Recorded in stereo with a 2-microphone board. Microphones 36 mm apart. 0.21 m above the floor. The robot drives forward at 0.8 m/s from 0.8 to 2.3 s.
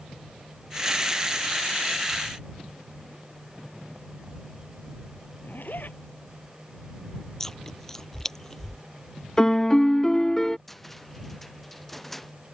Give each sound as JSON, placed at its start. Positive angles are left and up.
{"t": 5.4, "sound": "a zipper", "side_deg": 70}
{"t": 7.4, "sound": "chewing", "side_deg": 15}
{"t": 9.4, "sound": "a piano", "side_deg": 20}
{"t": 10.7, "sound": "a cupboard door", "side_deg": 10}